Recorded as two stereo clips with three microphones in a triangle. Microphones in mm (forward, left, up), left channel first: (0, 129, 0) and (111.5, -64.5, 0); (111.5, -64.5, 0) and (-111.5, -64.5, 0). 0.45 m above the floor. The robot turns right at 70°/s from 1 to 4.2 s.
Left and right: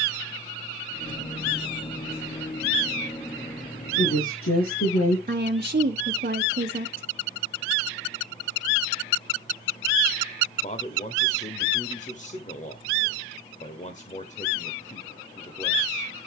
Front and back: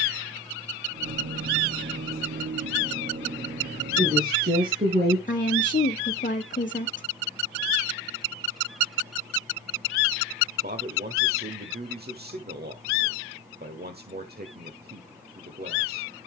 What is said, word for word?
It is just a gate. I am she, replied Cosette. Bob at once assumed the duties of signal officer by once more taking a peep through the glass.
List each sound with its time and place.
4.0 s a woman speaking: 115° left, 5.5 m; by 5.2 s 130° left, 5.5 m
5.3 s a woman speaking: 35° right, 1.0 m
10.6 s a man speaking: 160° left, 1.3 m